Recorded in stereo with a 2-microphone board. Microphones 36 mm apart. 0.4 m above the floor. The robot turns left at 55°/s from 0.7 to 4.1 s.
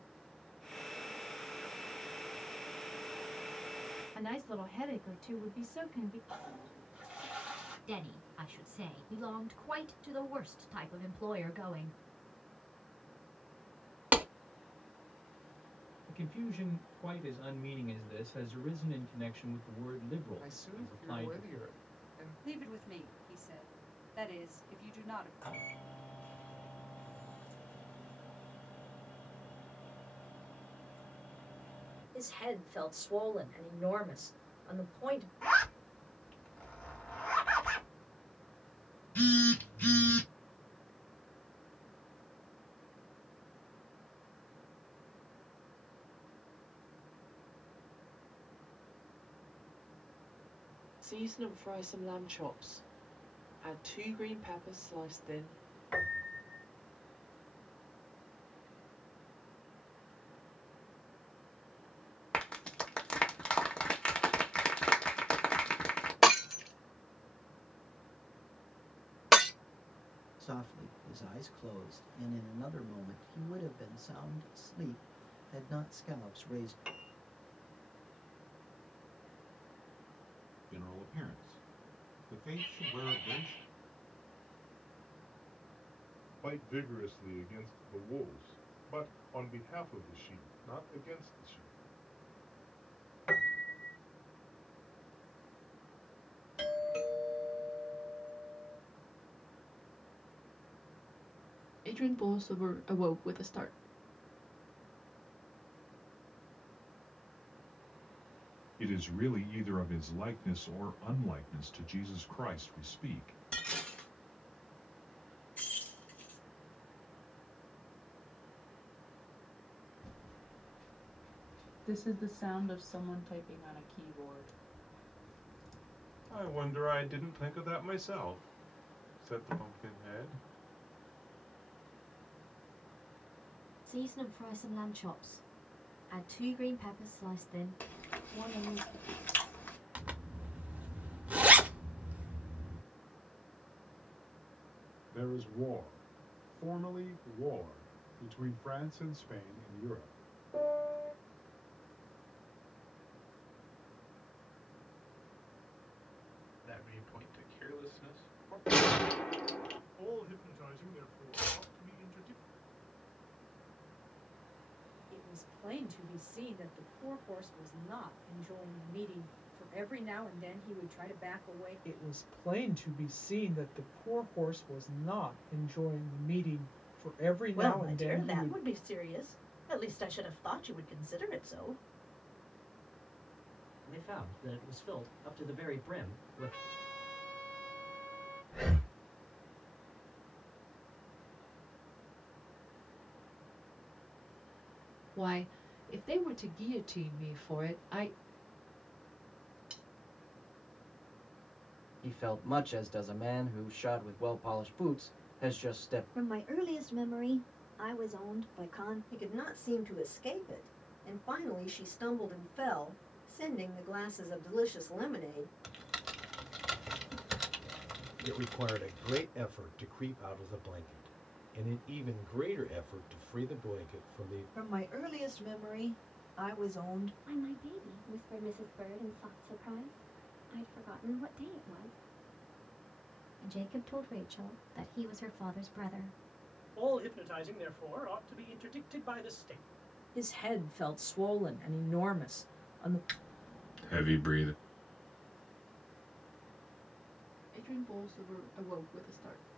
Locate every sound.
4.2 s a woman speaking: 10° left (ahead or behind), 1.0 m
6.3 s a toilet flushing: 20° right (ahead or behind), 1.6 m
7.9 s a woman speaking: 25° right (ahead or behind), 1.3 m
14.1 s a clap: 45° right (ahead or behind), 0.7 m
16.1 s a man speaking: 15° left (ahead or behind), 1.1 m
20.4 s a man speaking: 15° right (ahead or behind), 0.8 m
22.4 s a woman speaking: 15° right (ahead or behind), 0.9 m
25.4 s a microwave: 50° left (ahead or behind), 1.2 m
32.1 s a woman speaking: 5° left (ahead or behind), 1.4 m
35.4 s a zipper: 25° left (ahead or behind), 1.6 m
39.1 s a phone buzzing: 60° left (ahead or behind), 1.2 m
51.0 s a woman speaking: 25° right (ahead or behind), 1.0 m
55.9 s a piano: 25° left (ahead or behind), 1.1 m
62.3 s a clap: 25° left (ahead or behind), 0.6 m
66.2 s breaking glass: centre (ahead or behind), 0.7 m
70.4 s a man speaking: 5° left (ahead or behind), 0.9 m
76.8 s a piano: 20° right (ahead or behind), 0.6 m
80.7 s a man speaking: 15° right (ahead or behind), 1.8 m
82.6 s laughter: 40° left (ahead or behind), 1.8 m
86.4 s a man speaking: 20° left (ahead or behind), 1.3 m
93.3 s a piano: 30° left (ahead or behind), 0.6 m
96.6 s a doorbell: 5° right (ahead or behind), 2.0 m
101.8 s a woman speaking: 20° left (ahead or behind), 0.8 m
108.8 s a man speaking: 15° left (ahead or behind), 1.0 m
113.5 s dishes clattering: 30° left (ahead or behind), 0.8 m
115.6 s keys jangling: 45° left (ahead or behind), 1.6 m
120.0 s typing on a keyboard: 5° left (ahead or behind), 0.8 m
126.3 s a man speaking: 10° right (ahead or behind), 1.3 m
129.5 s knocking: 15° right (ahead or behind), 0.6 m
133.9 s a woman speaking: 40° left (ahead or behind), 1.9 m
137.8 s chewing: 60° left (ahead or behind), 0.6 m
139.9 s a zipper: 40° right (ahead or behind), 0.6 m
145.1 s a man speaking: 10° left (ahead or behind), 1.1 m
150.5 s a piano: 5° right (ahead or behind), 1.1 m
156.6 s a man speaking: 35° left (ahead or behind), 1.8 m
158.7 s a gunshot: 25° left (ahead or behind), 0.6 m
160.0 s a man speaking: 5° left (ahead or behind), 1.8 m
161.3 s tearing paper: 40° left (ahead or behind), 1.1 m
165.1 s a woman speaking: 25° right (ahead or behind), 1.1 m
171.8 s a woman speaking: 25° left (ahead or behind), 1.4 m
177.6 s a woman speaking: 35° left (ahead or behind), 1.4 m
183.8 s a man speaking: 20° left (ahead or behind), 1.7 m
186.4 s a trumpet: 50° left (ahead or behind), 1.4 m
188.5 s breathing: 10° left (ahead or behind), 0.6 m
195.2 s a woman speaking: centre (ahead or behind), 1.3 m
199.7 s cutlery clinking: 25° right (ahead or behind), 0.6 m
202.0 s a man speaking: 20° left (ahead or behind), 1.0 m
206.2 s a woman speaking: 20° right (ahead or behind), 0.8 m
209.1 s a woman speaking: 40° left (ahead or behind), 1.7 m
215.6 s typing on a keyboard: 5° right (ahead or behind), 0.7 m
218.2 s a man speaking: 30° right (ahead or behind), 0.8 m
224.6 s a woman speaking: 10° left (ahead or behind), 1.4 m
227.3 s a woman speaking: 40° right (ahead or behind), 0.9 m
233.4 s a woman speaking: 5° right (ahead or behind), 0.9 m
236.8 s a man speaking: 15° right (ahead or behind), 1.2 m
240.2 s a woman speaking: 20° left (ahead or behind), 0.8 m
243.1 s breathing: 20° left (ahead or behind), 1.2 m
247.5 s a woman speaking: 25° left (ahead or behind), 1.3 m